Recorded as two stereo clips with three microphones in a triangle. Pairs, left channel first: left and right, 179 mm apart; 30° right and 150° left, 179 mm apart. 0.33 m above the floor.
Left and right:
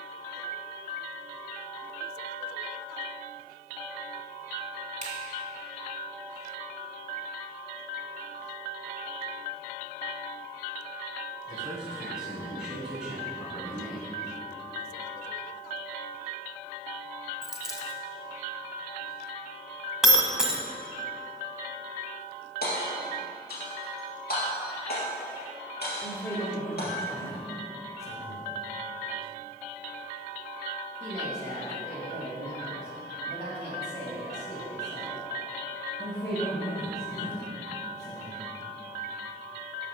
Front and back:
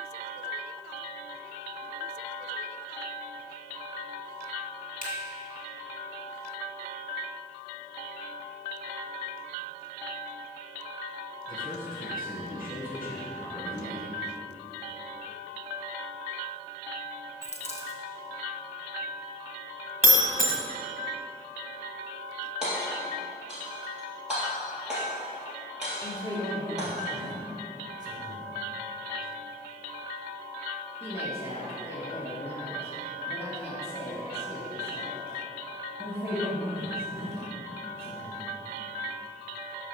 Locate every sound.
5.0 s a finger snap: 55° right, 2.0 m
11.5 s a man speaking: 5° right, 2.5 m
17.4 s a dropped coin: 80° right, 0.7 m
20.0 s breaking glass: 175° right, 1.0 m
22.6 s hammering: 65° left, 2.5 m
26.0 s a man speaking: 140° left, 1.3 m
31.0 s a woman speaking: 65° right, 1.9 m
36.0 s a man speaking: 25° left, 1.8 m